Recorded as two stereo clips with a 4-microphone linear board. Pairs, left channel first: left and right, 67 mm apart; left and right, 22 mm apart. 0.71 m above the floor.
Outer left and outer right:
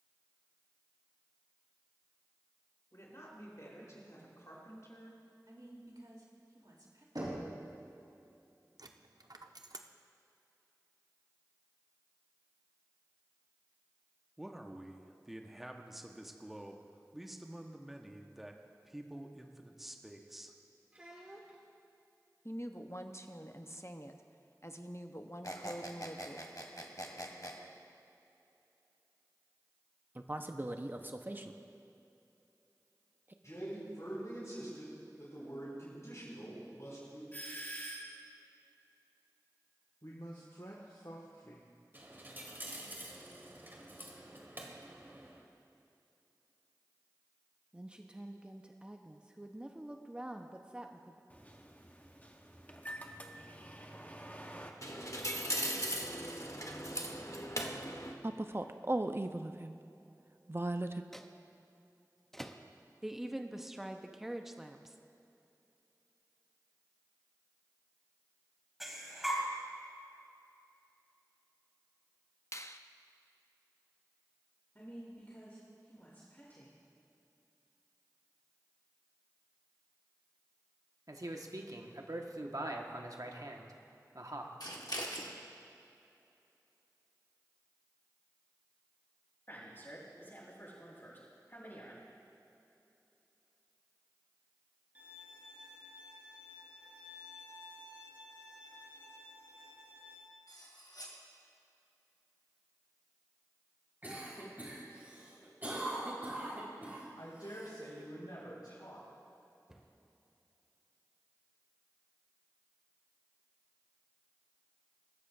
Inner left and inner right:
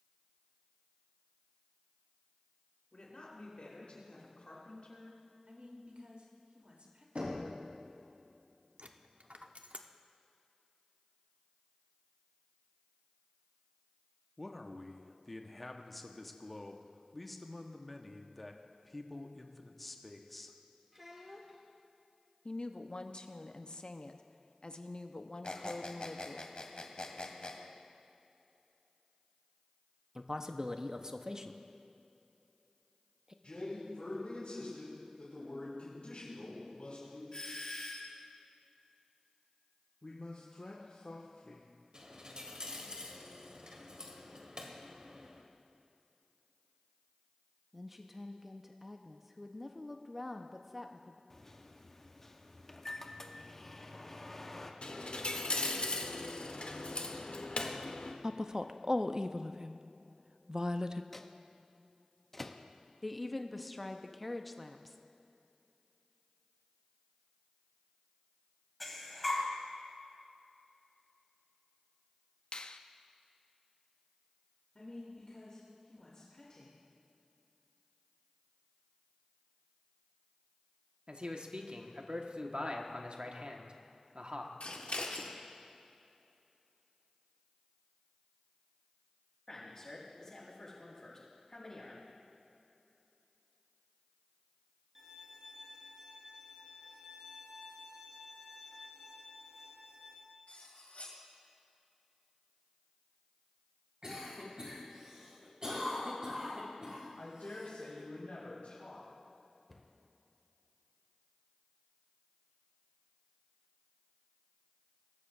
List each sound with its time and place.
2.9 s a woman speaking: 50° left (ahead or behind), 3 m
5.5 s a woman speaking: 70° right (ahead or behind), 2.5 m
7.2 s knocking: 75° right (ahead or behind), 3.5 m
8.8 s a dropped coin: 70° right (ahead or behind), 0.6 m
14.4 s a man speaking: 5° right (ahead or behind), 0.9 m
20.9 s a child speaking: 20° right (ahead or behind), 1.3 m
22.4 s a woman speaking: 40° left (ahead or behind), 0.7 m
25.4 s a squeak: 55° left (ahead or behind), 1.3 m
30.1 s a man speaking: 30° right (ahead or behind), 0.7 m
33.4 s a man speaking: 50° left (ahead or behind), 5 m
37.3 s a doorbell: 30° left (ahead or behind), 2 m
40.0 s a man speaking: 75° left (ahead or behind), 1.5 m
41.9 s a dropped coin: 30° right (ahead or behind), 1.4 m
47.7 s a woman speaking: 15° right (ahead or behind), 0.6 m
51.3 s a microwave: 20° left (ahead or behind), 0.9 m
54.8 s a dropped coin: 50° left (ahead or behind), 0.9 m
58.2 s a woman speaking: 35° right (ahead or behind), 0.5 m
61.1 s a microwave: 5° left (ahead or behind), 0.6 m
63.0 s a woman speaking: 5° right (ahead or behind), 0.7 m
68.8 s breathing: centre (ahead or behind), 1.9 m
72.5 s a finger snap: 45° left (ahead or behind), 0.5 m
74.8 s a woman speaking: 30° left (ahead or behind), 2.5 m
81.1 s a man speaking: 60° right (ahead or behind), 1.2 m
84.6 s scissors: 70° left (ahead or behind), 1.4 m
89.5 s a man speaking: 30° left (ahead or behind), 5.5 m
95.0 s a violin: 25° right (ahead or behind), 4.5 m
100.5 s cutlery clinking: 75° left (ahead or behind), 2.5 m
104.0 s a cough: 30° right (ahead or behind), 4 m
107.2 s a woman speaking: 80° left, 5 m
109.7 s a cupboard door: 10° right (ahead or behind), 1.3 m